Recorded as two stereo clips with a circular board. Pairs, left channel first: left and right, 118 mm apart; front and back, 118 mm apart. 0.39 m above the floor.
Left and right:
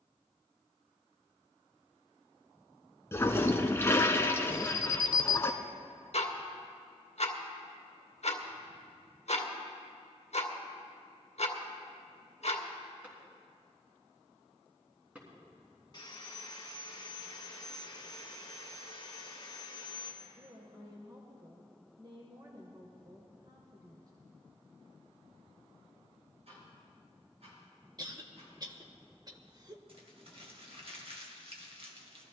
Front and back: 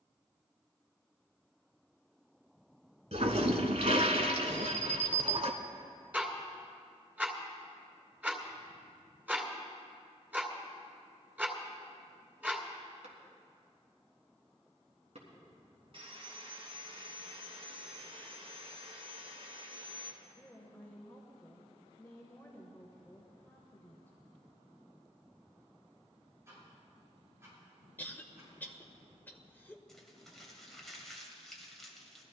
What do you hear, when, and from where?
3.1 s a toilet flushing: 160° left, 1.0 m
4.5 s an alarm: 75° right, 0.8 m
6.1 s ticking: 105° left, 2 m
13.0 s a clap: 170° right, 3.5 m
15.9 s sawing: 140° left, 2 m
20.2 s a woman speaking: 65° right, 1.6 m
26.5 s ticking: 115° right, 6.5 m
28.0 s a cough: 65° right, 1.3 m
29.9 s crumpling: 85° right, 2.5 m